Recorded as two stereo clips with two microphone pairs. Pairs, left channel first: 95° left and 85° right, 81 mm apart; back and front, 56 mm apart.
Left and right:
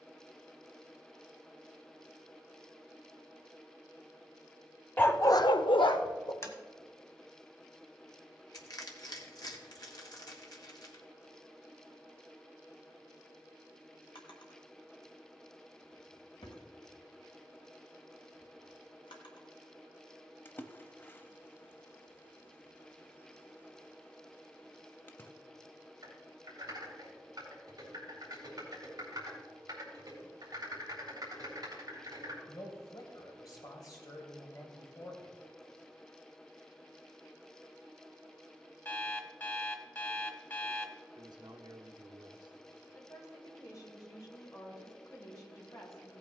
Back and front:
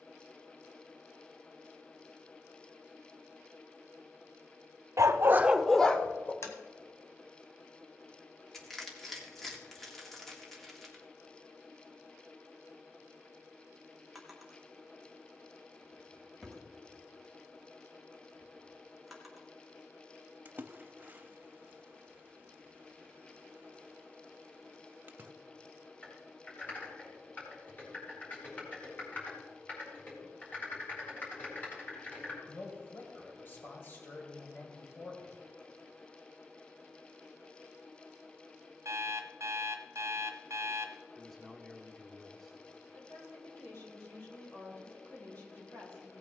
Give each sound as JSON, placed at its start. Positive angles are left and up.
{"t": 5.0, "sound": "a dog barking", "azimuth_deg": 25, "distance_m": 0.7}
{"t": 6.4, "sound": "tapping", "azimuth_deg": 145, "distance_m": 1.3}
{"t": 8.5, "sound": "crushing", "azimuth_deg": 95, "distance_m": 1.7}
{"t": 14.2, "sound": "a drawer", "azimuth_deg": 85, "distance_m": 1.5}
{"t": 20.4, "sound": "a splash", "azimuth_deg": 35, "distance_m": 0.6}
{"t": 26.0, "sound": "typing on a keyboard", "azimuth_deg": -125, "distance_m": 3.5}
{"t": 32.5, "sound": "a man speaking", "azimuth_deg": 130, "distance_m": 2.5}
{"t": 38.9, "sound": "an alarm clock", "azimuth_deg": 30, "distance_m": 1.2}
{"t": 41.1, "sound": "a man speaking", "azimuth_deg": -95, "distance_m": 1.3}
{"t": 42.9, "sound": "a woman speaking", "azimuth_deg": 135, "distance_m": 3.5}